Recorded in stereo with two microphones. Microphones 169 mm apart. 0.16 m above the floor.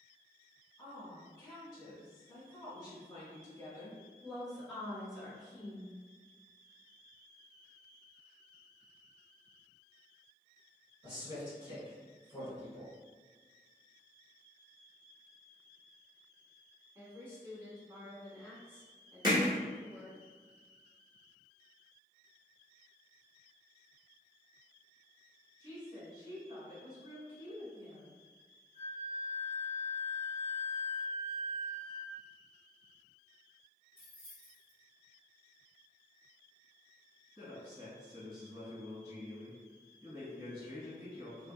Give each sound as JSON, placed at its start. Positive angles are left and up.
{"t": 0.8, "sound": "a woman speaking", "side_deg": 25, "distance_m": 1.8}
{"t": 4.2, "sound": "a woman speaking", "side_deg": 0, "distance_m": 1.6}
{"t": 11.0, "sound": "a man speaking", "side_deg": -20, "distance_m": 1.9}
{"t": 16.9, "sound": "a woman speaking", "side_deg": -15, "distance_m": 1.1}
{"t": 19.2, "sound": "hammering", "side_deg": -25, "distance_m": 1.0}
{"t": 25.6, "sound": "a woman speaking", "side_deg": -30, "distance_m": 1.1}
{"t": 28.7, "sound": "a flute", "side_deg": 40, "distance_m": 1.2}
{"t": 34.0, "sound": "keys jangling", "side_deg": 30, "distance_m": 1.3}
{"t": 37.4, "sound": "a man speaking", "side_deg": -25, "distance_m": 1.7}